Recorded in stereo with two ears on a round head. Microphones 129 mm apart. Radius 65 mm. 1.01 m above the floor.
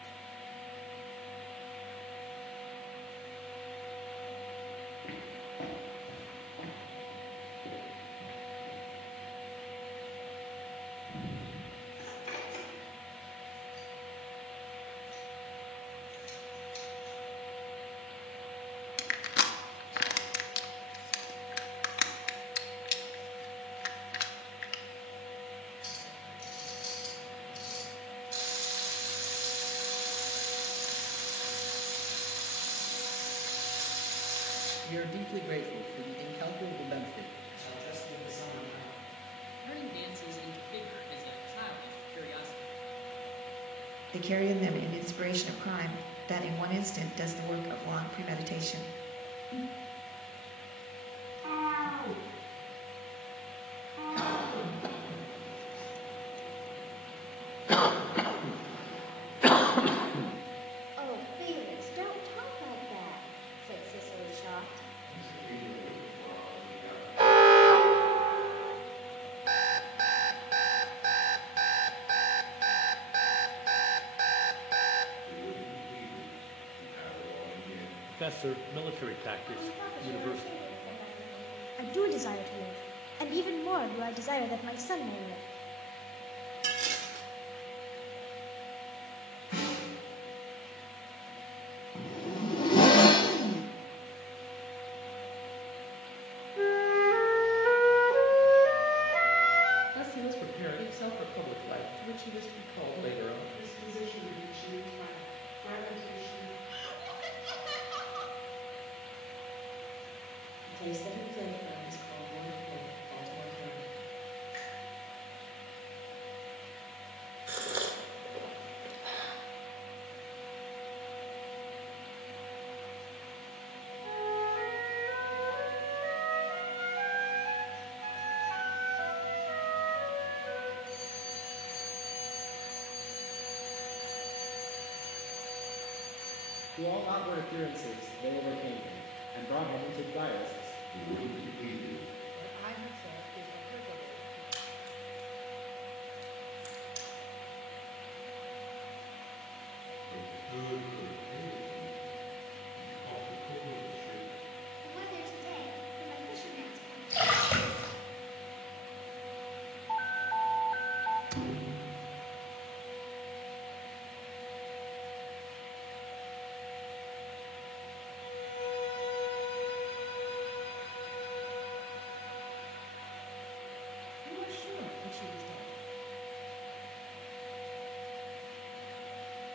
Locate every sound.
5.0 s footsteps: 70° left (ahead or behind), 3.5 m; by 11.8 s 55° left (ahead or behind), 4.5 m
12.0 s a zipper: 45° left (ahead or behind), 3.5 m
19.0 s crushing: 75° left (ahead or behind), 0.7 m
25.8 s a clink: 35° left (ahead or behind), 2 m
28.3 s frying: 20° right (ahead or behind), 3 m
34.9 s a man speaking: 70° right (ahead or behind), 0.9 m
37.5 s a man speaking: 60° left (ahead or behind), 7 m
39.6 s a man speaking: 70° left (ahead or behind), 1.3 m
44.1 s a woman speaking: 65° right (ahead or behind), 1.0 m
49.5 s a giggle: 50° left (ahead or behind), 1.4 m
51.3 s a cat meowing: 25° right (ahead or behind), 3 m
54.2 s a cough: 10° left (ahead or behind), 0.6 m
61.0 s a woman speaking: 25° right (ahead or behind), 1.6 m
65.1 s a man speaking: 40° left (ahead or behind), 5.5 m
67.2 s an alarm: 35° right (ahead or behind), 1.1 m
69.5 s an alarm clock: 55° right (ahead or behind), 0.5 m
75.2 s a man speaking: 85° left, 3 m
78.1 s a man speaking: 15° right (ahead or behind), 0.7 m
79.5 s a woman speaking: 30° left (ahead or behind), 2.5 m
81.8 s a woman speaking: 20° left (ahead or behind), 0.6 m
86.6 s dishes clattering: 55° right (ahead or behind), 0.9 m
89.5 s a snare drum: 70° left (ahead or behind), 5 m
92.0 s a zipper: 35° left (ahead or behind), 0.7 m
96.6 s a flute: centre (ahead or behind), 0.9 m
100.0 s a woman speaking: 65° left (ahead or behind), 0.9 m
103.5 s a woman speaking: 10° left (ahead or behind), 3 m
106.7 s laughter: centre (ahead or behind), 1.9 m
110.7 s a woman speaking: 30° left (ahead or behind), 3 m
114.5 s a finger snap: 45° left (ahead or behind), 6.5 m
117.5 s a gasp: 15° right (ahead or behind), 1.8 m
124.0 s a flute: 45° right (ahead or behind), 1.5 m
130.9 s a bell: 35° left (ahead or behind), 1.5 m
136.8 s a man speaking: 60° left (ahead or behind), 1.0 m
140.9 s a man speaking: 70° left (ahead or behind), 4 m
142.3 s a man speaking: 50° right (ahead or behind), 1.1 m
144.5 s a crack: 30° right (ahead or behind), 2.5 m
150.1 s a man speaking: 50° left (ahead or behind), 4.5 m
154.8 s a woman speaking: centre (ahead or behind), 3 m
157.1 s a splash: 15° left (ahead or behind), 5.5 m
159.9 s an alarm: 15° left (ahead or behind), 0.8 m
161.3 s a thud: 65° right (ahead or behind), 0.7 m
168.2 s a violin: 35° left (ahead or behind), 1.4 m
174.2 s a woman speaking: 50° right (ahead or behind), 1.1 m